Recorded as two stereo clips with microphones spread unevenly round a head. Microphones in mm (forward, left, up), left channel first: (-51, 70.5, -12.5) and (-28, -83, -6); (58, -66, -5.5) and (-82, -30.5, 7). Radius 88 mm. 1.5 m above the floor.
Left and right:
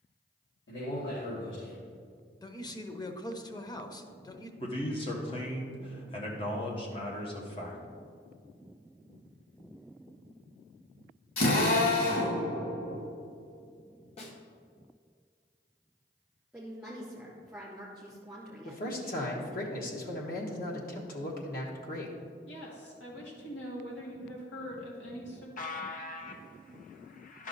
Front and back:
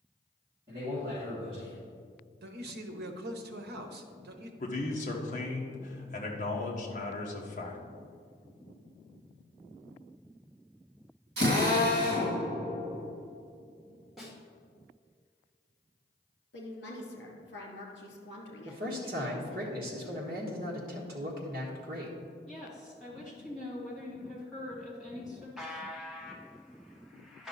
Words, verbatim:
and they won't let her go to him. Don't you see that we are close to a house? Don't you? For these are plain and acknowledged matters of fact. Then you've money, sir, for I marked you squandering. The first sign of greatness is when a man does not attempt to look and act great. Yes, I wish to know whether you have heard of any such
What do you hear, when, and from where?
0.7 s a man speaking: 100° left, 3 m
2.4 s a man speaking: 165° left, 1.0 m
4.6 s a man speaking: 35° left, 1.3 m
11.4 s a drill: 125° left, 3 m
14.2 s a snare drum: 85° left, 1.3 m
16.5 s a woman speaking: 5° left, 2.5 m
18.6 s a man speaking: 125° left, 1.3 m
22.5 s a woman speaking: 80° left, 2 m
25.6 s a buzzer: 85° left, 0.8 m